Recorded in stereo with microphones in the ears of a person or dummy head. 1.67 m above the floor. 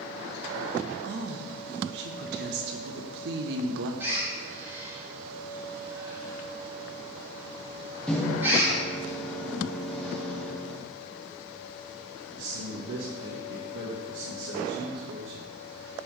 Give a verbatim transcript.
Oh, she protested with a pleading blush. Some of this may be medical sensations, which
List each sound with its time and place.
1.0 s a woman speaking: 65° right (ahead or behind), 0.9 m
4.0 s a bird: 10° right (ahead or behind), 3 m
8.1 s a microwave: 5° left (ahead or behind), 0.9 m
12.3 s a man speaking: 75° right (ahead or behind), 1.6 m